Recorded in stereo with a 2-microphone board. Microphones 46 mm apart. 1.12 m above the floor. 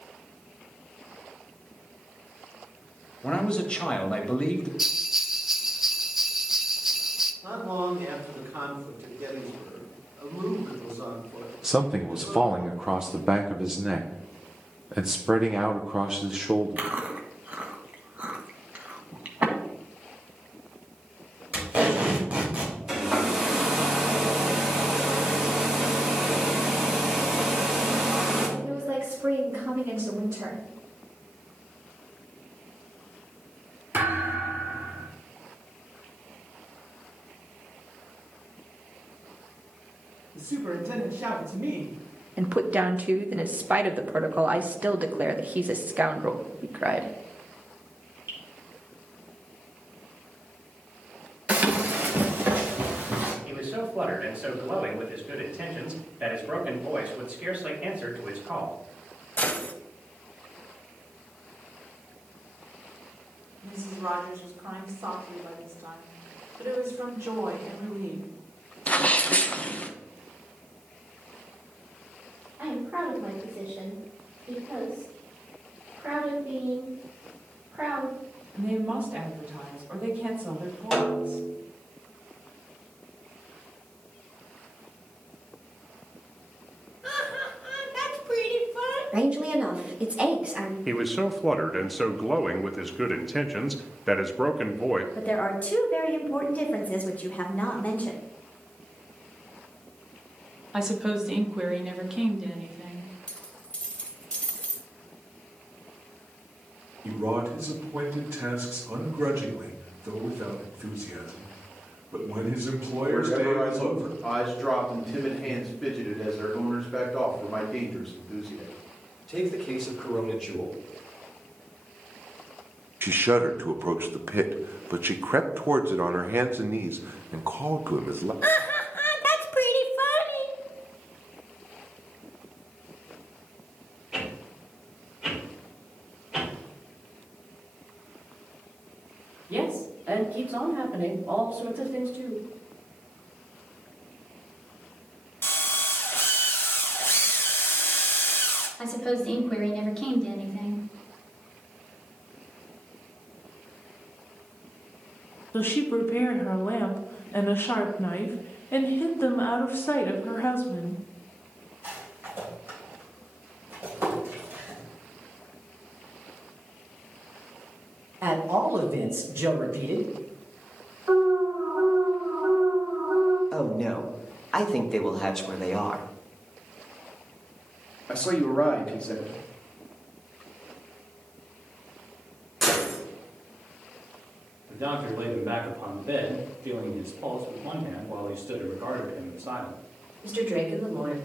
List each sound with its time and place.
3.2 s a man speaking: 25° left (ahead or behind), 1.3 m
4.8 s a bell: 10° right (ahead or behind), 0.6 m
7.4 s a man speaking: 70° right (ahead or behind), 3.5 m
11.6 s a man speaking: 15° right (ahead or behind), 0.6 m
16.8 s chewing: 40° right (ahead or behind), 1.4 m
21.5 s tape being pulled: 35° right (ahead or behind), 3 m
22.9 s a hair dryer: 15° right (ahead or behind), 2 m
28.6 s a woman speaking: 65° right (ahead or behind), 2.5 m
33.9 s a thud: 55° right (ahead or behind), 2.5 m
40.4 s a woman speaking: 75° right (ahead or behind), 2.5 m
42.4 s a woman speaking: 40° right (ahead or behind), 0.9 m
48.3 s dripping: 60° right (ahead or behind), 2.5 m
51.5 s running footsteps: 35° right (ahead or behind), 1.4 m; by 53.3 s 40° right (ahead or behind), 3 m
53.5 s a man speaking: 35° right (ahead or behind), 3 m
59.4 s a gunshot: 35° left (ahead or behind), 1.1 m
63.6 s a woman speaking: 80° right, 3 m
68.9 s a sneeze: 30° left (ahead or behind), 1.1 m
72.6 s a woman speaking: 40° right (ahead or behind), 3.5 m
78.5 s a woman speaking: 35° right (ahead or behind), 4.5 m
80.9 s a snare drum: centre (ahead or behind), 2.5 m
87.0 s laughter: 10° right (ahead or behind), 4 m
89.1 s a woman speaking: 30° right (ahead or behind), 1.8 m
90.9 s a man speaking: centre (ahead or behind), 0.7 m
95.2 s a woman speaking: 30° left (ahead or behind), 1.2 m
100.7 s a woman speaking: 15° right (ahead or behind), 1.5 m
103.3 s a dropped coin: 30° left (ahead or behind), 1.4 m
107.0 s a man speaking: 75° right (ahead or behind), 2.5 m
113.1 s a man speaking: 5° left (ahead or behind), 2.0 m
119.3 s a man speaking: 5° right (ahead or behind), 3.5 m
123.0 s a man speaking: 55° right (ahead or behind), 0.7 m
128.4 s laughter: 50° left (ahead or behind), 0.8 m
134.1 s a whoosh: 10° right (ahead or behind), 2.5 m
139.5 s a woman speaking: 45° right (ahead or behind), 2.5 m
145.4 s a drill: 55° left (ahead or behind), 1.0 m
148.8 s a woman speaking: 10° left (ahead or behind), 2.5 m
155.5 s a woman speaking: 55° left (ahead or behind), 0.9 m
161.8 s a rattle: 55° right (ahead or behind), 4 m
168.2 s a man speaking: 65° right (ahead or behind), 1.7 m
171.1 s an alarm: 55° right (ahead or behind), 1.4 m
173.5 s a man speaking: 10° left (ahead or behind), 1.4 m
178.1 s a man speaking: 20° left (ahead or behind), 2 m
182.6 s a gunshot: 10° right (ahead or behind), 3 m
184.7 s a man speaking: 70° right (ahead or behind), 1.8 m
190.2 s a woman speaking: 50° right (ahead or behind), 3.5 m